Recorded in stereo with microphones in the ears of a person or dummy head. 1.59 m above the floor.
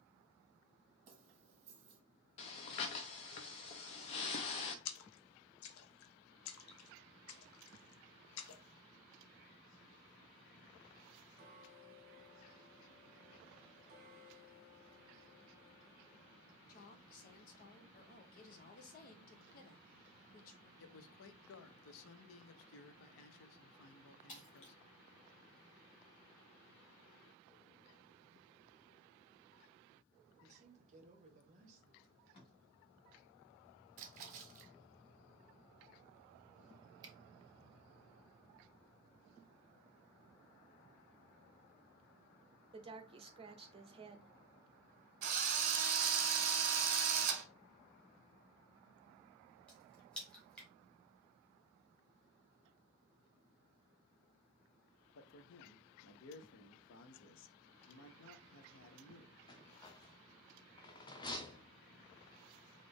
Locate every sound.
1.1 s keys jangling: 45° right (ahead or behind), 1.2 m
2.4 s breathing: 30° left (ahead or behind), 0.5 m
4.8 s a splash: 80° left, 0.6 m
11.4 s ticking: 40° right (ahead or behind), 0.8 m
16.7 s a woman speaking: 45° left (ahead or behind), 0.6 m
20.8 s a man speaking: 70° left (ahead or behind), 0.6 m
24.3 s breaking glass: 25° left (ahead or behind), 0.8 m
30.4 s a man speaking: 40° right (ahead or behind), 1.2 m
32.0 s tape being pulled: 30° left (ahead or behind), 1.3 m
34.0 s a splash: 45° right (ahead or behind), 0.6 m
37.0 s a camera shutter: 25° right (ahead or behind), 1.0 m
42.7 s a woman speaking: 25° right (ahead or behind), 0.5 m
45.2 s a drill: 45° right (ahead or behind), 0.7 m
49.7 s a crack: 5° left (ahead or behind), 1.2 m
55.1 s a man speaking: 70° left (ahead or behind), 0.6 m
59.5 s a rattle: 25° left (ahead or behind), 0.6 m